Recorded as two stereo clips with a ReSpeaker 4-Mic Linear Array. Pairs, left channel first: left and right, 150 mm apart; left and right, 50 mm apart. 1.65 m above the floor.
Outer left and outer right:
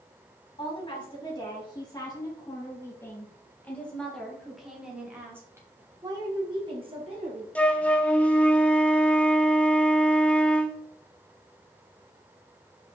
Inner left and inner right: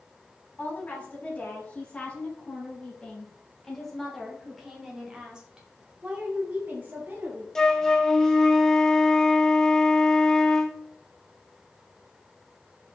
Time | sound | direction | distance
0.6 | a woman speaking | 35° left (ahead or behind) | 4 m
7.5 | a flute | 10° left (ahead or behind) | 0.9 m